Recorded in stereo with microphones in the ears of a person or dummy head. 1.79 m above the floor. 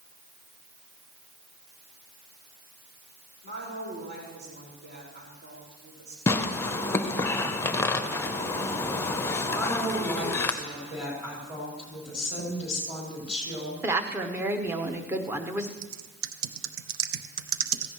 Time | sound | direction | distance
3.4 | a woman speaking | 55° right (ahead or behind) | 5 m
6.3 | tearing paper | 20° left (ahead or behind) | 0.7 m
9.5 | a woman speaking | 10° right (ahead or behind) | 5 m
13.8 | a woman speaking | 10° right (ahead or behind) | 1.0 m
15.8 | typing on a keyboard | 80° right | 0.8 m